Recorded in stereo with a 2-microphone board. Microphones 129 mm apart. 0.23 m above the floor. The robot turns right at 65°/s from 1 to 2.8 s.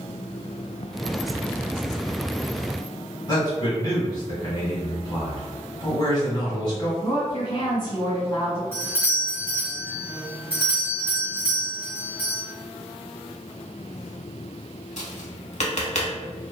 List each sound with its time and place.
3.3 s a man speaking: 30° left (ahead or behind), 1.2 m
7.0 s a woman speaking: 25° left (ahead or behind), 1.3 m
8.7 s a doorbell: 20° right (ahead or behind), 1.5 m
15.0 s tapping: 60° left (ahead or behind), 0.6 m